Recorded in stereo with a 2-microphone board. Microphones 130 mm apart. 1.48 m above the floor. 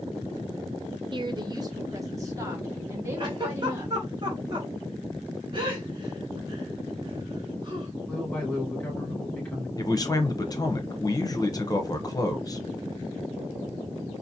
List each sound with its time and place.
1.1 s a woman speaking: 40° right (ahead or behind), 0.5 m; by 4.0 s 20° right (ahead or behind), 2.5 m
3.2 s a giggle: 35° right (ahead or behind), 1.3 m
8.1 s a man speaking: 10° left (ahead or behind), 1.7 m
9.8 s a man speaking: 30° left (ahead or behind), 0.7 m